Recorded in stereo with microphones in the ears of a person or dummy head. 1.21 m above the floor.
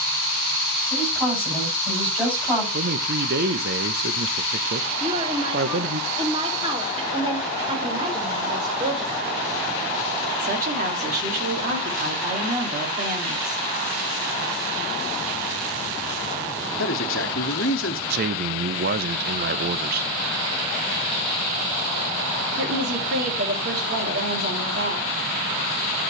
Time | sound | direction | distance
0.9 | a woman speaking | centre (ahead or behind) | 8 m
2.7 | a man speaking | 60° right (ahead or behind) | 0.7 m
5.0 | a woman speaking | 25° right (ahead or behind) | 2 m
7.1 | a woman speaking | 30° right (ahead or behind) | 4.5 m
10.4 | a woman speaking | 50° right (ahead or behind) | 2.5 m
16.8 | a man speaking | 65° left (ahead or behind) | 1.2 m
18.1 | a man speaking | 50° right (ahead or behind) | 0.5 m
22.6 | a woman speaking | 55° right (ahead or behind) | 2.5 m